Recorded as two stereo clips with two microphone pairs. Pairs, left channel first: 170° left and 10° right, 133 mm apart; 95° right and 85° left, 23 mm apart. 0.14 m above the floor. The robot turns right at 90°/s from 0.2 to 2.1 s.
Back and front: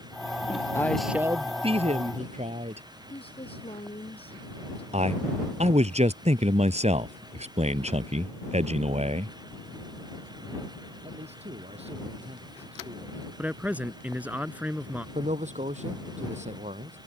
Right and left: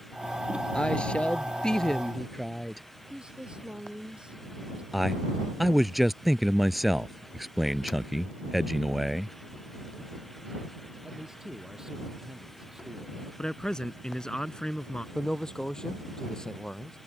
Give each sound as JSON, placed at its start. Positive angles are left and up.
{"t": 0.7, "sound": "a woman speaking", "azimuth_deg": -125}
{"t": 3.1, "sound": "a woman speaking", "azimuth_deg": 130}
{"t": 4.9, "sound": "a man speaking", "azimuth_deg": 5}
{"t": 11.0, "sound": "a man speaking", "azimuth_deg": 25}
{"t": 13.4, "sound": "a man speaking", "azimuth_deg": -80}
{"t": 15.2, "sound": "a man speaking", "azimuth_deg": -30}